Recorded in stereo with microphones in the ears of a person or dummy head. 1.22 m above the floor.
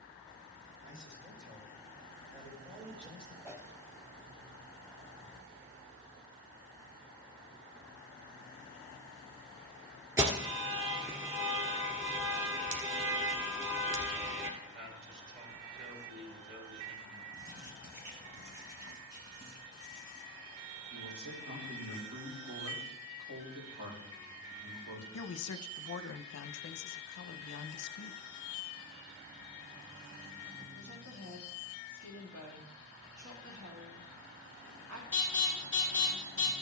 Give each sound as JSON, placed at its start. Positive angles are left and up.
{"t": 0.8, "sound": "a man speaking", "side_deg": -35, "distance_m": 5.0}
{"t": 3.4, "sound": "a whoosh", "side_deg": -15, "distance_m": 1.0}
{"t": 10.2, "sound": "an alarm", "side_deg": -20, "distance_m": 1.8}
{"t": 14.6, "sound": "a man speaking", "side_deg": -50, "distance_m": 3.5}
{"t": 17.3, "sound": "writing", "side_deg": -50, "distance_m": 1.5}
{"t": 20.9, "sound": "a man speaking", "side_deg": -65, "distance_m": 3.5}
{"t": 25.1, "sound": "a woman speaking", "side_deg": 75, "distance_m": 0.8}
{"t": 30.8, "sound": "a woman speaking", "side_deg": -70, "distance_m": 2.0}
{"t": 35.1, "sound": "an alarm", "side_deg": -70, "distance_m": 5.0}